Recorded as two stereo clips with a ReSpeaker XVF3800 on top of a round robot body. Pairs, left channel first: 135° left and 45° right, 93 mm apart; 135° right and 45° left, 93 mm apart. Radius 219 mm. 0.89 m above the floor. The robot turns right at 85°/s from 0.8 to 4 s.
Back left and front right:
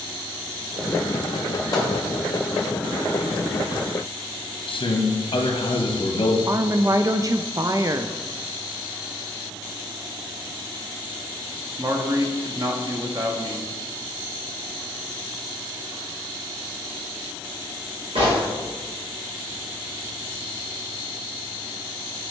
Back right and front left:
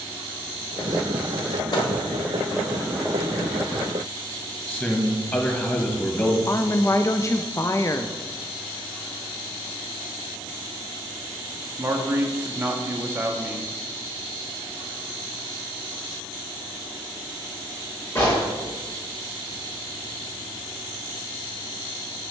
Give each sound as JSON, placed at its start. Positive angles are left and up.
{"t": 1.7, "sound": "a microwave", "azimuth_deg": 180, "distance_m": 1.4}
{"t": 4.7, "sound": "a man speaking", "azimuth_deg": 155, "distance_m": 1.3}
{"t": 6.5, "sound": "a woman speaking", "azimuth_deg": -85, "distance_m": 0.5}
{"t": 11.8, "sound": "a man speaking", "azimuth_deg": -20, "distance_m": 1.2}
{"t": 18.1, "sound": "a gunshot", "azimuth_deg": -70, "distance_m": 2.5}